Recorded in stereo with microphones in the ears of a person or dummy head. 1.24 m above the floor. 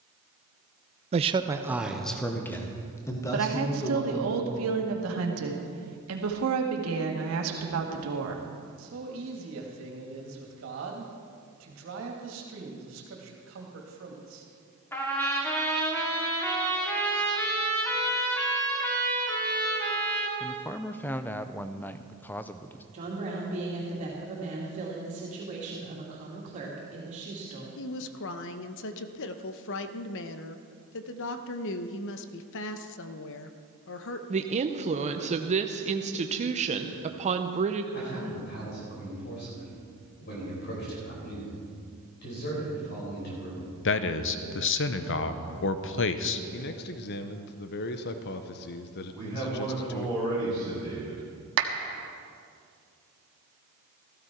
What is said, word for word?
I shut my eyes firm again, and But I thus had move still the along. old feeling of the hunted, and before I began I asked about the door. So easy a thing it is with God to dry up the streams of Scripture comfort from us. When the farmer found out one night the cause of the John dispute, Brown, being at the beck of a man filling the situation of a common clerk in the shoe store. He was crying in such a pitiful, frightened manner that the doctor knew he must be fast somewhere or hurt. The influence of this institution upon British. I found at the Palace of Queen Porcelain, when we approached it about noon, deserted falling into ruin. That is, the synagogue or place. He next examined the various hypotheses that had We been have one suggested to him. more already, Sir David.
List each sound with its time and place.
1.1 s a man speaking: 30° right (ahead or behind), 0.6 m; by 4.3 s 25° left (ahead or behind), 2.0 m
3.3 s a woman speaking: 90° right, 1.8 m
8.8 s a man speaking: 65° right (ahead or behind), 2.5 m
14.9 s a trumpet: 15° left (ahead or behind), 1.8 m
20.4 s a man speaking: 15° left (ahead or behind), 0.5 m
22.9 s a woman speaking: 35° right (ahead or behind), 2.5 m
27.8 s a woman speaking: 70° left (ahead or behind), 0.9 m
34.3 s a woman speaking: 30° right (ahead or behind), 0.9 m
37.9 s a man speaking: 60° left (ahead or behind), 5.5 m
43.9 s a man speaking: 65° left (ahead or behind), 0.7 m
46.5 s a man speaking: 55° left (ahead or behind), 0.7 m
49.1 s a man speaking: 25° left (ahead or behind), 6 m
51.6 s a clap: 80° right, 1.6 m